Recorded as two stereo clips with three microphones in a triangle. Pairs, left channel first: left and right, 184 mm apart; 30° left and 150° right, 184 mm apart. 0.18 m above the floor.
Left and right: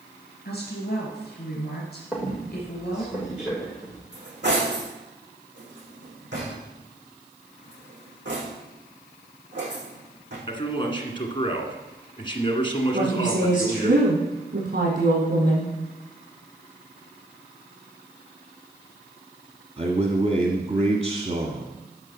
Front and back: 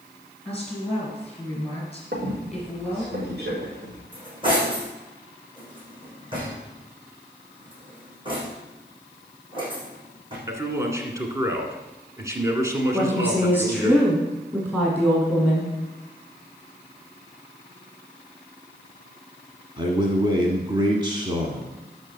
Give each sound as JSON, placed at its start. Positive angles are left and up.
{"t": 0.5, "sound": "a woman speaking", "azimuth_deg": 115, "distance_m": 2.5}
{"t": 2.1, "sound": "a squeak", "azimuth_deg": -175, "distance_m": 5.0}
{"t": 4.1, "sound": "cutlery clinking", "azimuth_deg": -85, "distance_m": 6.5}
{"t": 10.5, "sound": "a man speaking", "azimuth_deg": 145, "distance_m": 2.0}
{"t": 12.9, "sound": "a woman speaking", "azimuth_deg": -70, "distance_m": 6.0}
{"t": 19.8, "sound": "a man speaking", "azimuth_deg": -105, "distance_m": 1.4}